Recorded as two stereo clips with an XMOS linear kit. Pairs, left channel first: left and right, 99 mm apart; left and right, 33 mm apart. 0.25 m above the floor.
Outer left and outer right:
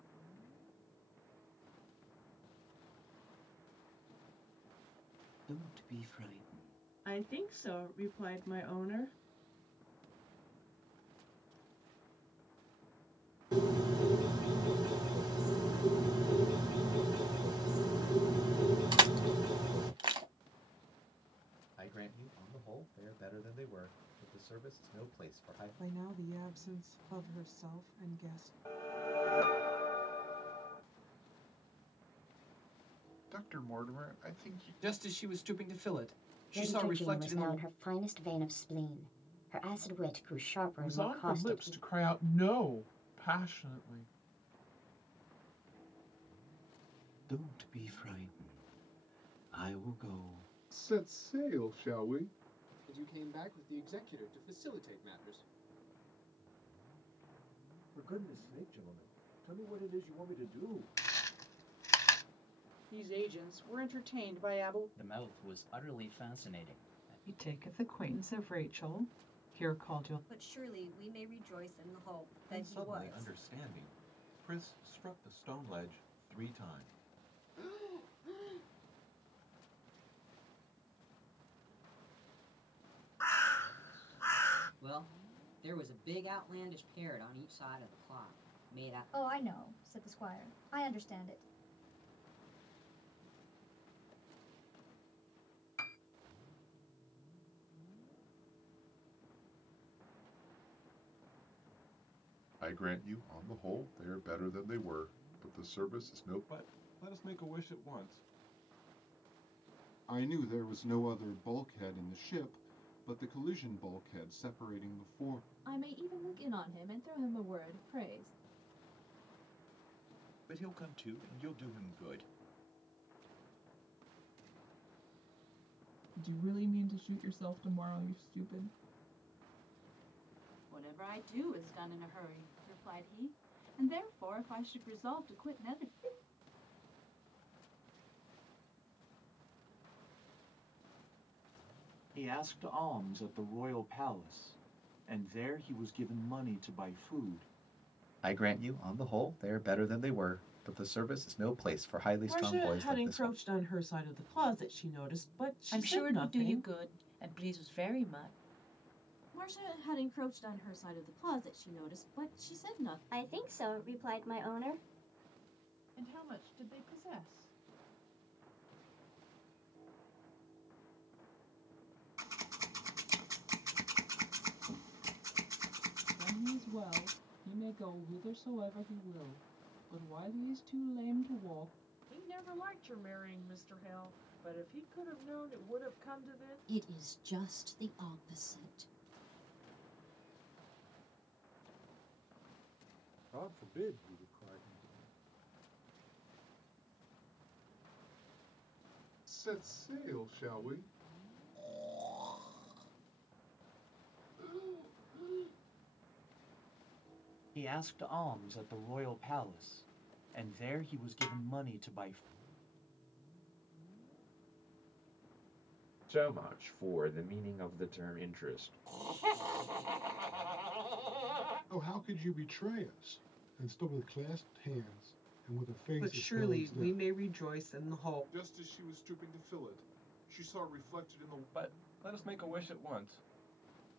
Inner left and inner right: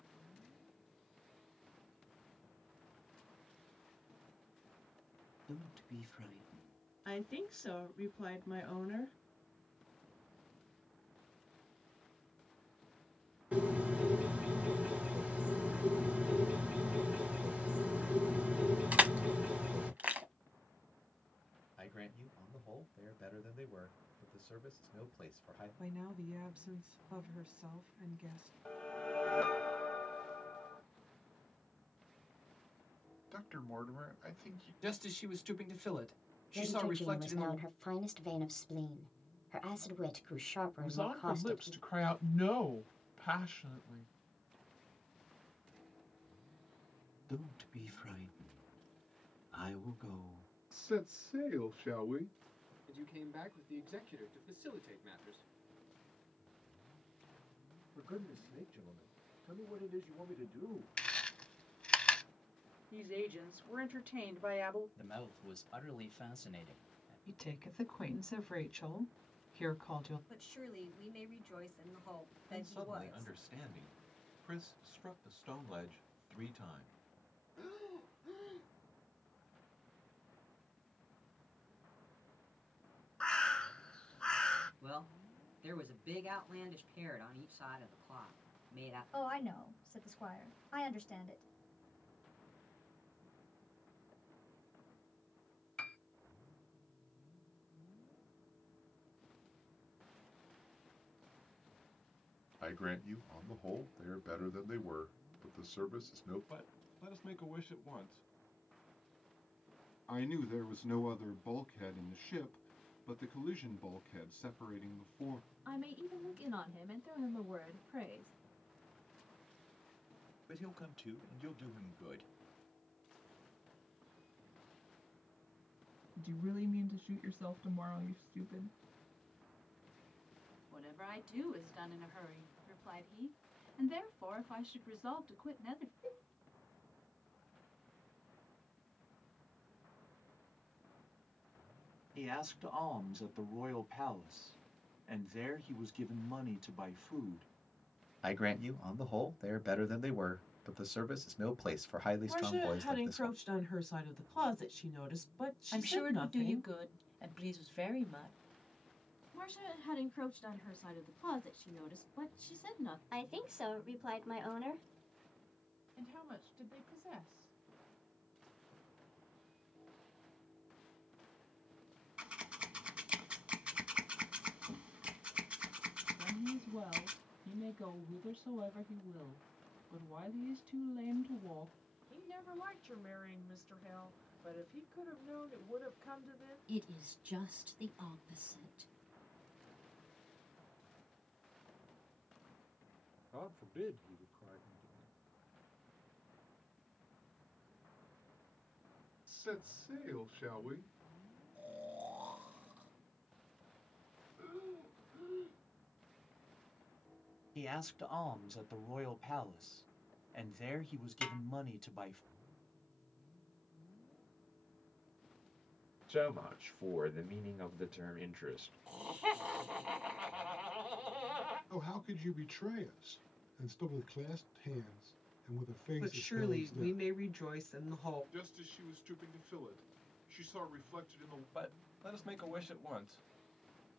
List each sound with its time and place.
5.5 s a man speaking: 5° left (ahead or behind), 1.1 m
7.0 s a woman speaking: 15° left (ahead or behind), 1.8 m
13.5 s a bird: 45° right (ahead or behind), 2 m
18.9 s crushing: 55° right (ahead or behind), 0.8 m
21.8 s a man speaking: 20° left (ahead or behind), 1.9 m
25.8 s a woman speaking: 35° right (ahead or behind), 1.5 m
28.6 s a whoosh: 30° left (ahead or behind), 0.9 m
33.3 s a man speaking: centre (ahead or behind), 1.5 m
34.8 s a man speaking: centre (ahead or behind), 1.4 m
36.5 s a woman speaking: 10° left (ahead or behind), 1.0 m
40.8 s a woman speaking: 25° left (ahead or behind), 1.2 m
47.3 s a man speaking: 10° left (ahead or behind), 1.4 m
50.7 s a man speaking: 20° right (ahead or behind), 2 m
52.9 s a man speaking: 50° right (ahead or behind), 1.6 m
58.0 s a man speaking: 30° right (ahead or behind), 1.8 m
61.0 s chewing: 30° left (ahead or behind), 0.5 m
62.9 s a woman speaking: 60° right (ahead or behind), 1.9 m
65.0 s a man speaking: 20° left (ahead or behind), 1.2 m
67.3 s a woman speaking: 15° left (ahead or behind), 1.3 m
70.3 s a woman speaking: centre (ahead or behind), 1.4 m
72.5 s a man speaking: 25° right (ahead or behind), 1.1 m
77.6 s breathing: 5° left (ahead or behind), 0.7 m
83.2 s a bird: 25° left (ahead or behind), 0.6 m
84.8 s a man speaking: 65° right (ahead or behind), 2 m
89.1 s a woman speaking: 20° left (ahead or behind), 1.4 m
95.8 s a piano: 30° left (ahead or behind), 0.6 m
102.6 s a man speaking: centre (ahead or behind), 0.9 m
106.5 s a man speaking: 35° left (ahead or behind), 1.2 m
110.1 s a man speaking: 40° left (ahead or behind), 1.3 m
115.7 s a woman speaking: 45° right (ahead or behind), 2 m
120.5 s a man speaking: 5° right (ahead or behind), 1.1 m
126.2 s a woman speaking: 65° right (ahead or behind), 2.5 m
130.7 s a woman speaking: 25° right (ahead or behind), 2.5 m
136.0 s a cowbell: 15° left (ahead or behind), 0.8 m
142.2 s a man speaking: 20° right (ahead or behind), 2 m
148.2 s a man speaking: 10° right (ahead or behind), 0.9 m
152.3 s a woman speaking: 10° left (ahead or behind), 1.9 m
155.7 s a woman speaking: centre (ahead or behind), 1.1 m
159.3 s a woman speaking: 40° left (ahead or behind), 1.4 m
163.1 s a woman speaking: 25° right (ahead or behind), 1.4 m
166.0 s a woman speaking: 30° right (ahead or behind), 1.5 m
172.2 s scissors: 35° right (ahead or behind), 0.7 m
176.2 s a woman speaking: 45° right (ahead or behind), 2.5 m
182.1 s a woman speaking: 5° right (ahead or behind), 1.0 m
186.7 s a woman speaking: 45° right (ahead or behind), 1.7 m
193.3 s a man speaking: 30° right (ahead or behind), 1.3 m
199.3 s a man speaking: 45° right (ahead or behind), 2 m
201.6 s snoring: 55° right (ahead or behind), 2.5 m
204.4 s breathing: 55° right (ahead or behind), 2 m
207.6 s a man speaking: 15° left (ahead or behind), 0.9 m
211.2 s a snare drum: 30° left (ahead or behind), 1.1 m
216.1 s a man speaking: 25° right (ahead or behind), 1.0 m
218.9 s laughter: 30° right (ahead or behind), 2.5 m
221.7 s a man speaking: 10° left (ahead or behind), 1.6 m
226.0 s a woman speaking: 10° left (ahead or behind), 1.7 m
228.3 s a man speaking: 35° right (ahead or behind), 2.0 m
231.5 s a man speaking: 15° right (ahead or behind), 0.9 m